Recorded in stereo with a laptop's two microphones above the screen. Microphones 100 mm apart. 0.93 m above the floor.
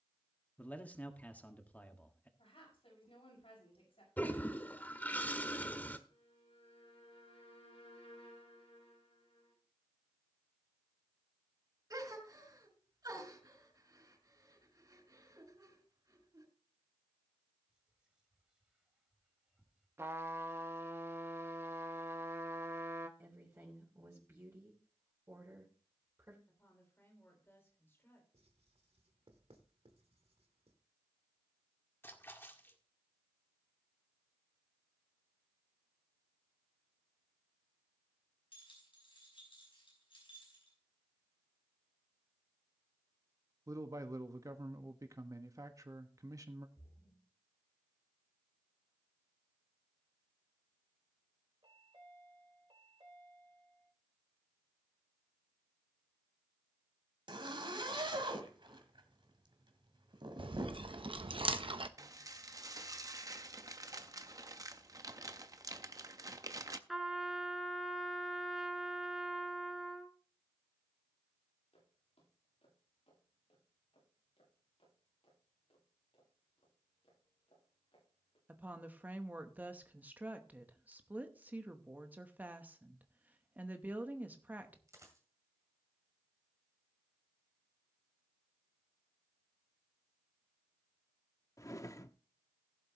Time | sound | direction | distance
0.6 | a man speaking | 15° left (ahead or behind) | 1.5 m
2.4 | a woman speaking | 75° left (ahead or behind) | 5.5 m
4.2 | a toilet flushing | 15° left (ahead or behind) | 1.2 m
6.1 | a violin | 80° left | 10 m
11.9 | a gasp | 40° right (ahead or behind) | 5 m
17.7 | whispering | 10° right (ahead or behind) | 2.5 m
20.0 | a trumpet | 25° right (ahead or behind) | 1.1 m
23.2 | a woman speaking | 30° right (ahead or behind) | 3 m
26.5 | a woman speaking | 25° left (ahead or behind) | 4 m
28.3 | writing | 80° right | 1.6 m
32.0 | a splash | 20° left (ahead or behind) | 1.8 m
38.5 | keys jangling | 60° left (ahead or behind) | 5.5 m
43.7 | a man speaking | 35° right (ahead or behind) | 1.2 m
46.8 | a splash | 60° left (ahead or behind) | 5.5 m
51.6 | a chime | 60° right (ahead or behind) | 3.5 m
57.3 | a zipper | 55° right (ahead or behind) | 1.7 m
60.4 | chewing | 60° right (ahead or behind) | 0.7 m
62.0 | dishes clattering | 35° right (ahead or behind) | 0.5 m
66.9 | a trumpet | 5° right (ahead or behind) | 1.7 m
71.7 | footsteps | 85° left | 9 m
78.5 | a woman speaking | 15° right (ahead or behind) | 0.8 m
84.9 | a dropped coin | 30° right (ahead or behind) | 1.8 m
91.6 | a drawer | 30° left (ahead or behind) | 0.5 m